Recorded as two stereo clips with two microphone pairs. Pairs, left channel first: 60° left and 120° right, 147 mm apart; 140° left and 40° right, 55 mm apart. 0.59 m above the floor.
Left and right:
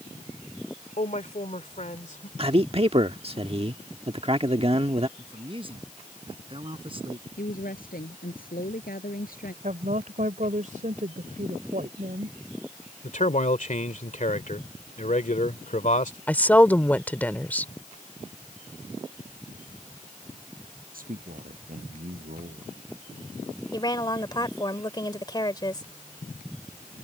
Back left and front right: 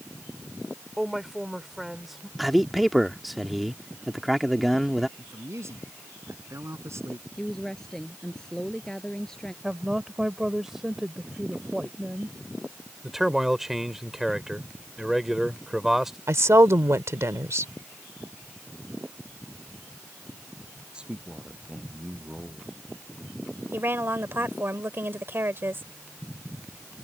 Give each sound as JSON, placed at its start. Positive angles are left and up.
{"t": 1.0, "sound": "a woman speaking", "azimuth_deg": 45}
{"t": 2.4, "sound": "a man speaking", "azimuth_deg": -130}
{"t": 5.2, "sound": "a man speaking", "azimuth_deg": -70}
{"t": 7.4, "sound": "a woman speaking", "azimuth_deg": 60}
{"t": 9.6, "sound": "a woman speaking", "azimuth_deg": -125}
{"t": 13.0, "sound": "a man speaking", "azimuth_deg": 45}
{"t": 16.3, "sound": "a woman speaking", "azimuth_deg": -20}
{"t": 20.9, "sound": "a man speaking", "azimuth_deg": -115}
{"t": 23.7, "sound": "a woman speaking", "azimuth_deg": 0}